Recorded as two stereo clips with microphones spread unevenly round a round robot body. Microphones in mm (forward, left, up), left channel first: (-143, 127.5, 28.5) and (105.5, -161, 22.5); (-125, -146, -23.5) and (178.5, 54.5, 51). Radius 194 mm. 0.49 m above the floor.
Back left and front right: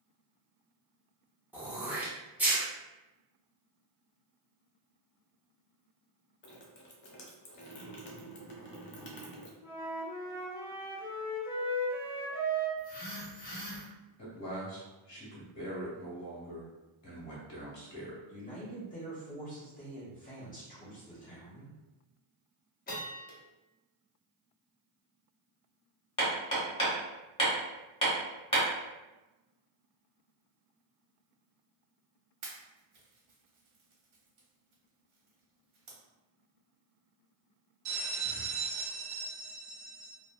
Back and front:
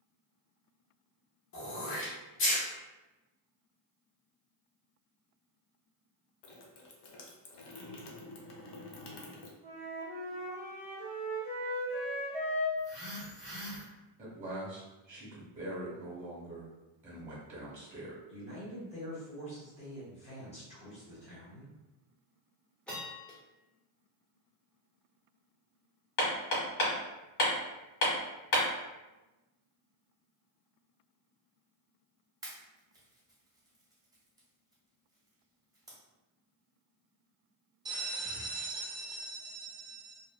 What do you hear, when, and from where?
1.5 s throat clearing: 135° right, 0.8 m
6.4 s dripping: 165° right, 0.5 m
9.6 s a flute: 170° left, 1.0 m
12.8 s a phone buzzing: 155° left, 0.8 m
14.2 s a man speaking: 105° left, 0.8 m
18.3 s a man speaking: straight behind, 1.1 m
22.9 s a bell: 160° left, 0.7 m
26.2 s hammering: 155° right, 1.4 m
32.4 s a pop: 50° right, 1.2 m
37.9 s a bell: 50° right, 0.8 m